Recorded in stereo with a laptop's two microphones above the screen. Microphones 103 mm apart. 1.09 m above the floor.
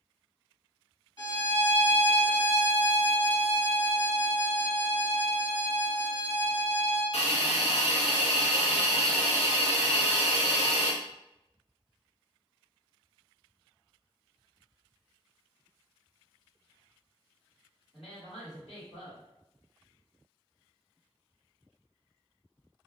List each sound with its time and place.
1.2 s a violin: 45° left (ahead or behind), 1.6 m
7.1 s a hiss: 85° left, 0.8 m
17.9 s a woman speaking: 75° left (ahead or behind), 2.0 m